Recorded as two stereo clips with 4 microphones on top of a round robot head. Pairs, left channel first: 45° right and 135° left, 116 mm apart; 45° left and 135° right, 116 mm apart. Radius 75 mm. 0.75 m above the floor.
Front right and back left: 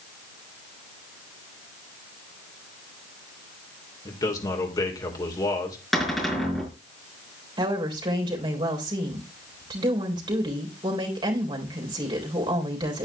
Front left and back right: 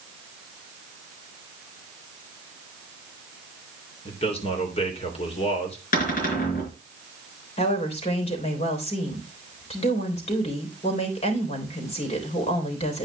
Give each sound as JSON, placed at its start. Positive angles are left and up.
{"t": 4.0, "sound": "a man speaking", "azimuth_deg": 10, "distance_m": 3.0}
{"t": 5.9, "sound": "a cupboard door", "azimuth_deg": 40, "distance_m": 4.0}
{"t": 7.6, "sound": "a woman speaking", "azimuth_deg": 80, "distance_m": 4.0}